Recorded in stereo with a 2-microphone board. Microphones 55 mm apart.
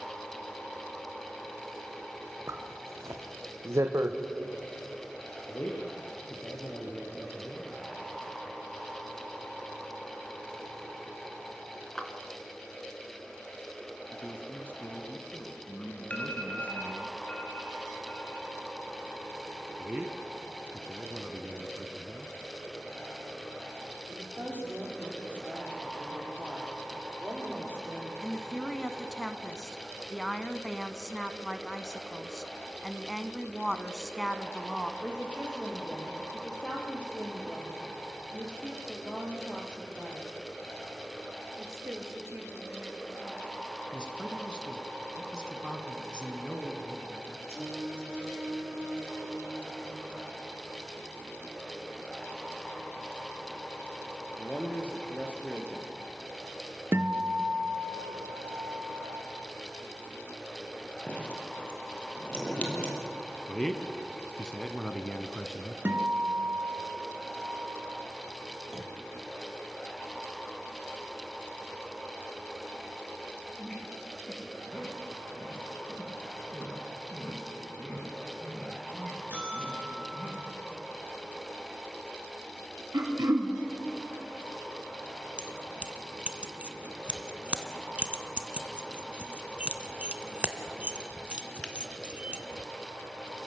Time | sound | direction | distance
2.5 | a zipper | 55° right (ahead or behind) | 2 m
5.5 | a man speaking | 40° left (ahead or behind) | 3.5 m
11.9 | a clap | 5° left (ahead or behind) | 2 m
14.1 | a man speaking | 30° left (ahead or behind) | 1.6 m
16.1 | an alarm | 25° left (ahead or behind) | 3 m
19.8 | a man speaking | 20° right (ahead or behind) | 1.2 m
24.1 | a woman speaking | 30° right (ahead or behind) | 6.5 m
28.2 | a woman speaking | 5° left (ahead or behind) | 1.1 m
35.0 | a woman speaking | 20° left (ahead or behind) | 4.5 m
41.6 | a woman speaking | 50° right (ahead or behind) | 3.5 m
43.9 | a man speaking | 15° left (ahead or behind) | 1.9 m
47.5 | singing | 50° right (ahead or behind) | 3.5 m
54.4 | a man speaking | 25° left (ahead or behind) | 3 m
56.9 | a guitar | 50° right (ahead or behind) | 1.9 m
61.1 | dripping | 25° left (ahead or behind) | 3.5 m
63.5 | a man speaking | 15° left (ahead or behind) | 1.1 m
65.8 | a guitar | 35° right (ahead or behind) | 2.5 m
68.7 | a clunk | 5° left (ahead or behind) | 2.5 m
73.6 | a squeak | 20° left (ahead or behind) | 6 m
79.3 | a buzzer | 40° right (ahead or behind) | 8.5 m
82.9 | throat clearing | 70° right (ahead or behind) | 2.5 m
85.4 | keys jangling | 20° right (ahead or behind) | 0.9 m
91.6 | a finger snap | 15° left (ahead or behind) | 1.7 m